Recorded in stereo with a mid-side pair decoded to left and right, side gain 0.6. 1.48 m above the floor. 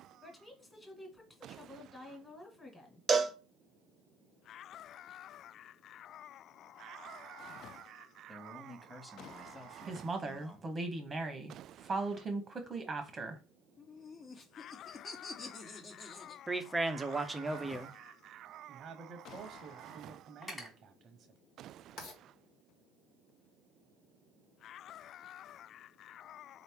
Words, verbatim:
which means that you'll be put to the trouble of dying all over again. There were only Carson and myself. His mother, the Lady Mary, followed him quickly after. Three friends are watching over you. We have a good force here. We will command our captains.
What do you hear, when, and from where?
0.2 s a woman speaking: 15° left, 1.8 m
3.1 s a cowbell: 25° right, 0.6 m
8.3 s a man speaking: 10° left, 1.3 m
9.9 s a woman speaking: 20° right, 0.9 m
13.8 s laughter: 40° left, 1.3 m
16.5 s a man speaking: 10° right, 0.6 m
18.7 s a man speaking: 45° right, 0.8 m
20.4 s cutlery clinking: 15° left, 1.7 m
22.0 s writing: 65° left, 1.6 m